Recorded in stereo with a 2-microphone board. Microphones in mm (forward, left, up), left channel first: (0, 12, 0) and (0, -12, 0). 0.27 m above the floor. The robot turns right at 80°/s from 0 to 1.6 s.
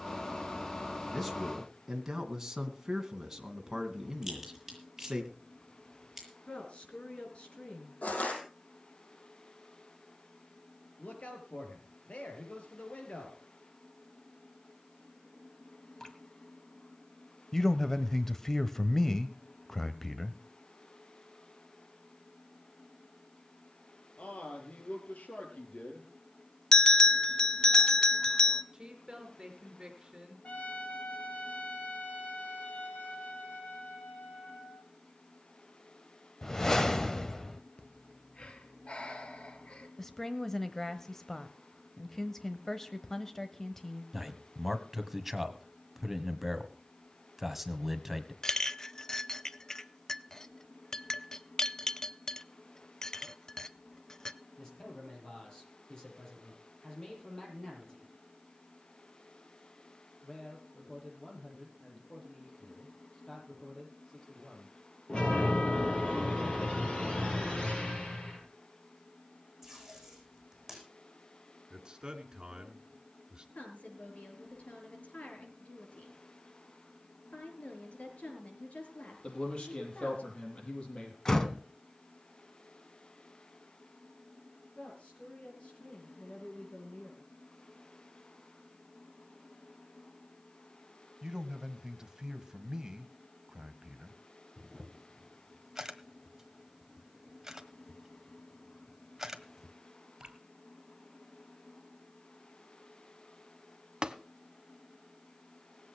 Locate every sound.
1.1 s a man speaking: 155° left, 2.5 m; by 5.2 s 165° right, 2.5 m
4.2 s a crack: 5° right (ahead or behind), 7.5 m
6.5 s a woman speaking: 50° left (ahead or behind), 5 m
8.0 s crushing: 85° left, 4 m
11.0 s a man speaking: 60° left (ahead or behind), 5 m
16.0 s dripping: 25° left (ahead or behind), 2 m
17.5 s a man speaking: 15° left (ahead or behind), 0.9 m
24.2 s a man speaking: 75° left (ahead or behind), 5 m
26.7 s a bell: 25° left (ahead or behind), 0.7 m
28.7 s a woman speaking: 20° right (ahead or behind), 4 m
30.4 s a trumpet: 70° left (ahead or behind), 4 m
36.4 s a whoosh: 20° left (ahead or behind), 1.2 m
37.8 s breathing: 50° left (ahead or behind), 1.9 m
40.0 s a woman speaking: 15° left (ahead or behind), 0.9 m
44.1 s a man speaking: 10° right (ahead or behind), 1.6 m
48.4 s a clink: 20° left (ahead or behind), 0.5 m
54.6 s a man speaking: 25° left (ahead or behind), 9 m
60.2 s a man speaking: 20° left (ahead or behind), 8.5 m
65.1 s a chime: 40° left (ahead or behind), 7 m
69.6 s tape being pulled: 15° right (ahead or behind), 7 m
71.7 s a man speaking: 30° right (ahead or behind), 3 m
73.5 s a woman speaking: 70° left (ahead or behind), 6 m
79.2 s a man speaking: 40° left (ahead or behind), 7.5 m
81.2 s a door slam: 20° left (ahead or behind), 1.4 m
84.8 s a woman speaking: 55° left (ahead or behind), 6.5 m
91.2 s a man speaking: 25° right (ahead or behind), 1.7 m
94.6 s a camera shutter: 20° right (ahead or behind), 1.4 m
100.2 s dripping: 30° right (ahead or behind), 3 m
104.0 s tapping: 35° right (ahead or behind), 1.2 m